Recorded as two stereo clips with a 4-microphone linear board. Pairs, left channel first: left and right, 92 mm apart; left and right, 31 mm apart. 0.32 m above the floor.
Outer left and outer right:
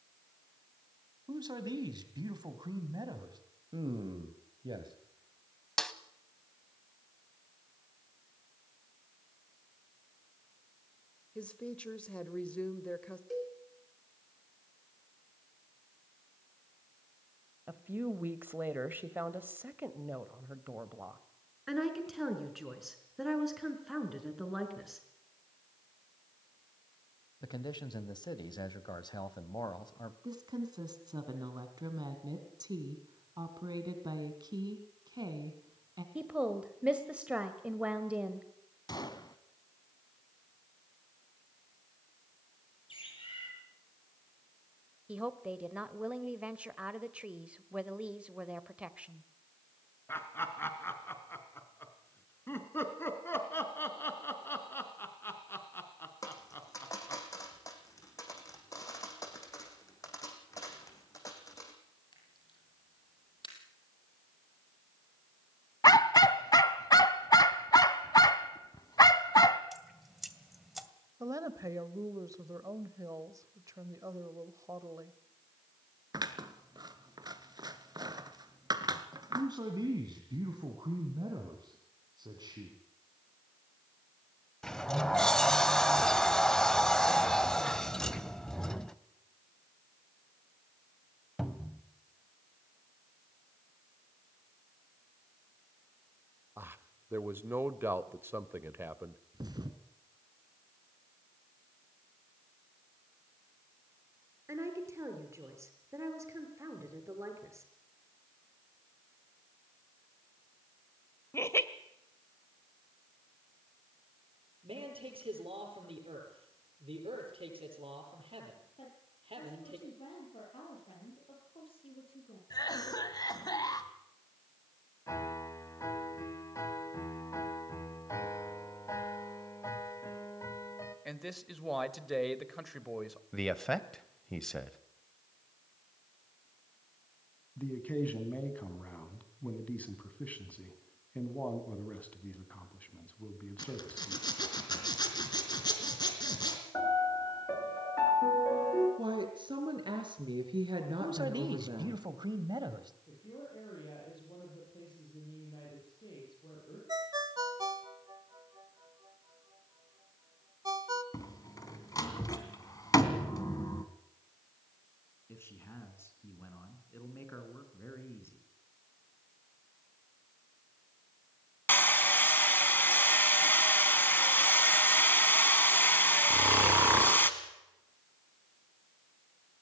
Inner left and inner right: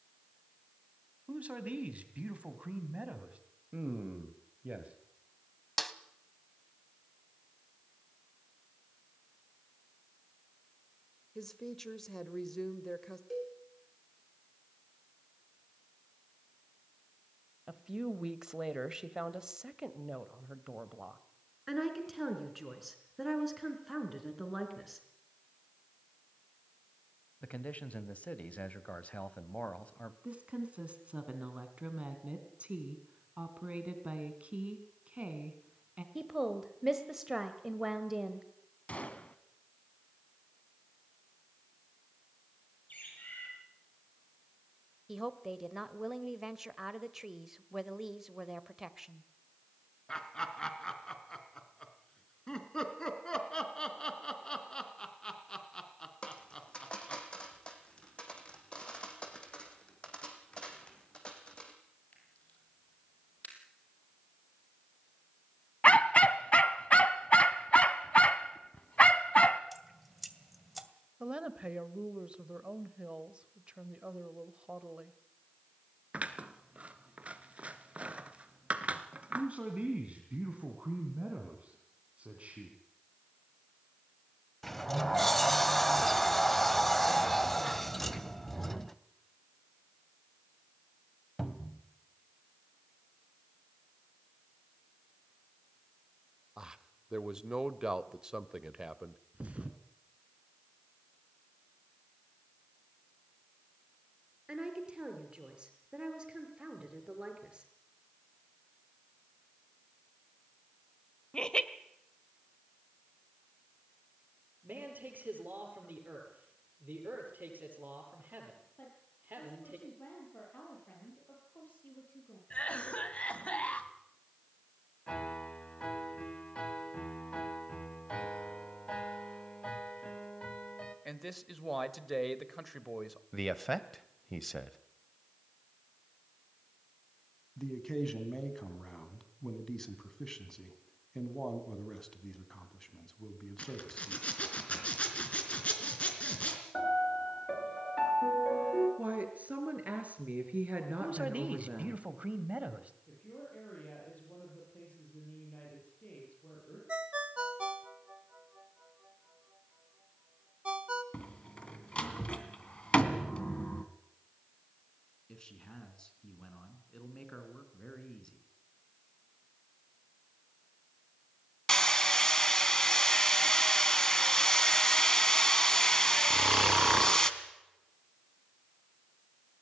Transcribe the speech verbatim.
Whose are these beautiful green meadows? Hmm, yes. His features had resumed their custom. A few weeks later, she found a second note on her door block. And I can tell you, Joyce, that I was confounded at the likeness. The conditions in the cities as regards health and morals are... This consists of an electromagnet, T, operated by a key, K, and... He pulled, missed the strike, and wound in. He hoped they did not willingly venture out of the trees where the leaves were their protection. The Lenape are rulers of their own hills, returned the other a little haughtily. Whose are these beautiful green meadows? Said she. Ah, there was no doubt that something had happened. And I can tell you, Joyce, that I was confounded at the likeness. Man takes his law from the earth. The earth takes its law from heaven. But heaven takes... As for too grand for our friend, of course you were too grand. And this is why today the country boys... The effect, he said. The occasion may come round when a decent proficiency in one or the rest of these accomplishments will be of service to you. Why, someone asked me if he had not Whose been over these them. Beautiful green meadows? If your area is one of the places in the United States where Earth... If she has, he went on, it'll make our work very easy.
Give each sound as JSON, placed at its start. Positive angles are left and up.
{"t": 1.3, "sound": "a man speaking", "side_deg": -50, "distance_m": 2.5}
{"t": 3.7, "sound": "a man speaking", "side_deg": -50, "distance_m": 1.9}
{"t": 5.8, "sound": "a snare drum", "side_deg": 5, "distance_m": 1.3}
{"t": 11.3, "sound": "a woman speaking", "side_deg": 15, "distance_m": 1.4}
{"t": 13.3, "sound": "a cowbell", "side_deg": 0, "distance_m": 5.5}
{"t": 17.7, "sound": "a woman speaking", "side_deg": -20, "distance_m": 1.5}
{"t": 21.7, "sound": "a woman speaking", "side_deg": 0, "distance_m": 5.0}
{"t": 27.4, "sound": "a man speaking", "side_deg": 55, "distance_m": 1.4}
{"t": 30.2, "sound": "a woman speaking", "side_deg": -45, "distance_m": 2.5}
{"t": 36.1, "sound": "a woman speaking", "side_deg": -10, "distance_m": 1.6}
{"t": 38.9, "sound": "a gunshot", "side_deg": 50, "distance_m": 1.3}
{"t": 42.9, "sound": "a bird", "side_deg": 70, "distance_m": 9.0}
{"t": 45.1, "sound": "a woman speaking", "side_deg": -10, "distance_m": 1.1}
{"t": 50.1, "sound": "laughter", "side_deg": 25, "distance_m": 3.5}
{"t": 56.2, "sound": "a dropped coin", "side_deg": 35, "distance_m": 3.5}
{"t": 62.1, "sound": "a camera shutter", "side_deg": 55, "distance_m": 4.5}
{"t": 65.8, "sound": "a dog barking", "side_deg": 45, "distance_m": 1.0}
{"t": 69.7, "sound": "dripping", "side_deg": 0, "distance_m": 2.0}
{"t": 71.2, "sound": "a woman speaking", "side_deg": -35, "distance_m": 1.4}
{"t": 76.1, "sound": "scissors", "side_deg": -45, "distance_m": 1.6}
{"t": 79.3, "sound": "a man speaking", "side_deg": -50, "distance_m": 3.0}
{"t": 84.6, "sound": "a sliding door", "side_deg": 10, "distance_m": 0.9}
{"t": 91.4, "sound": "a cupboard door", "side_deg": 0, "distance_m": 1.8}
{"t": 96.6, "sound": "a man speaking", "side_deg": -25, "distance_m": 0.9}
{"t": 99.3, "sound": "a thud", "side_deg": -50, "distance_m": 1.8}
{"t": 104.5, "sound": "a woman speaking", "side_deg": -30, "distance_m": 5.5}
{"t": 111.3, "sound": "laughter", "side_deg": 30, "distance_m": 1.6}
{"t": 114.6, "sound": "a man speaking", "side_deg": -80, "distance_m": 8.0}
{"t": 118.8, "sound": "a woman speaking", "side_deg": 80, "distance_m": 9.0}
{"t": 122.5, "sound": "a cough", "side_deg": 45, "distance_m": 2.5}
{"t": 125.1, "sound": "a piano", "side_deg": 35, "distance_m": 1.7}
{"t": 131.1, "sound": "a man speaking", "side_deg": 0, "distance_m": 1.4}
{"t": 133.3, "sound": "a man speaking", "side_deg": 5, "distance_m": 1.3}
{"t": 137.6, "sound": "a man speaking", "side_deg": 15, "distance_m": 3.0}
{"t": 143.6, "sound": "a zipper", "side_deg": 50, "distance_m": 4.0}
{"t": 146.7, "sound": "a piano", "side_deg": 30, "distance_m": 6.0}
{"t": 149.0, "sound": "a woman speaking", "side_deg": -55, "distance_m": 4.5}
{"t": 151.0, "sound": "a man speaking", "side_deg": -50, "distance_m": 2.0}
{"t": 153.1, "sound": "a woman speaking", "side_deg": 55, "distance_m": 8.5}
{"t": 156.9, "sound": "a ringtone", "side_deg": -45, "distance_m": 1.2}
{"t": 161.1, "sound": "a door slam", "side_deg": 40, "distance_m": 2.5}
{"t": 165.3, "sound": "a man speaking", "side_deg": 25, "distance_m": 4.0}
{"t": 171.7, "sound": "hammering", "side_deg": 20, "distance_m": 1.4}
{"t": 176.3, "sound": "snoring", "side_deg": -25, "distance_m": 4.0}